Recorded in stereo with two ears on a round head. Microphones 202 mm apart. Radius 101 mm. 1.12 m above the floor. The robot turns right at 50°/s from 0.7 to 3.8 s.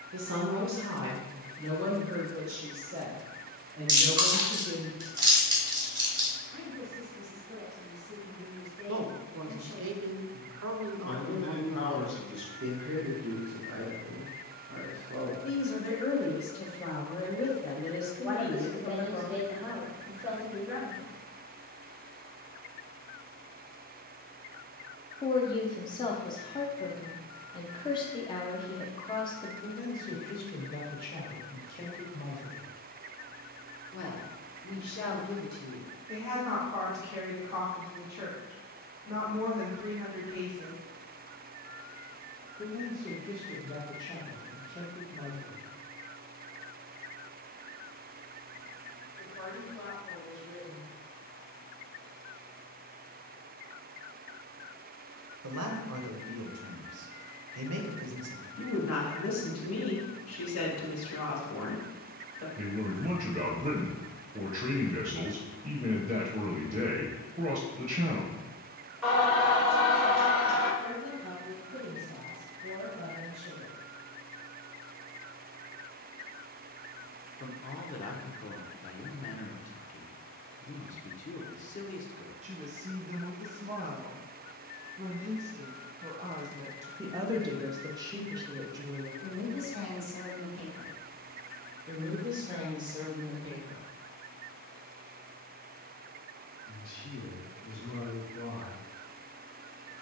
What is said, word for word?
The sun rose high, no one heard what she said, and no one could win. I think this is, this is correct, and you see the news Oh, daily well, and changing. Daily, probably on the Unknown powers of this. The imperative duties of piety are as follows. Beans are the earliest to flower, and with them it is convenient for them to take them out and felt to be round. Poor Youth himself was heartbroken and cursed the hour he had crossed the Then Sir Tristram got the chaplet and kept it mightily. Well, we shall give it to you. They had not far to carry the coffin to the church, not more than three hundred paces. Then Sir Tristram got the chaplet and kept it mightily. The party thought what was written. The latter are their real terms. They make a business of it. You would not have listened to me, she said to Mister Osborne. They learned much about Britain, or trading vessels, even at that early day, crossed the channel. Sprinkle up with pudding sauce, or butter and sugar. From all that I have learned by your manner of talking, you must be two of the silliest girls. She received them with a smile. For an instant, her eyes met the other diggers that sheepishly adjured. Remove the strings sewed in the paper. Remove the strings sewed in the paper. And here is my reply.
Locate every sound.
0.1 s a woman speaking: 110° right, 0.8 m; by 1.5 s 70° right, 0.8 m
1.6 s a woman speaking: 135° right, 1.5 m; by 4.9 s 25° right, 1.5 m
3.9 s chewing: 20° right (ahead or behind), 0.9 m
6.5 s a woman speaking: 30° right (ahead or behind), 2 m
8.9 s a man speaking: 65° right (ahead or behind), 0.5 m
11.0 s a man speaking: 55° left (ahead or behind), 1.4 m
12.6 s a man speaking: 55° right (ahead or behind), 0.8 m
15.4 s a woman speaking: 30° left (ahead or behind), 1.2 m
18.2 s a woman speaking: 10° right (ahead or behind), 1.4 m
25.2 s a woman speaking: 20° left (ahead or behind), 0.6 m
29.6 s a man speaking: 40° left (ahead or behind), 1.1 m
33.9 s a woman speaking: 55° left (ahead or behind), 1.3 m
36.1 s a woman speaking: 15° right (ahead or behind), 2 m
42.6 s a man speaking: 20° left (ahead or behind), 1.5 m
49.2 s a woman speaking: 5° left (ahead or behind), 2.0 m
55.4 s a man speaking: 75° right (ahead or behind), 0.7 m
58.6 s a woman speaking: 70° left (ahead or behind), 1.7 m
62.6 s a man speaking: 30° right (ahead or behind), 0.7 m
69.0 s singing: 5° right (ahead or behind), 1.9 m
70.8 s a woman speaking: 55° right (ahead or behind), 1.7 m
77.4 s a man speaking: 35° left (ahead or behind), 0.8 m
82.4 s a woman speaking: 30° right (ahead or behind), 0.7 m
87.0 s a woman speaking: 15° right (ahead or behind), 0.6 m
89.2 s a woman speaking: 70° left (ahead or behind), 1.4 m
91.9 s a woman speaking: 20° right (ahead or behind), 1.1 m
96.7 s a man speaking: 40° left (ahead or behind), 1.7 m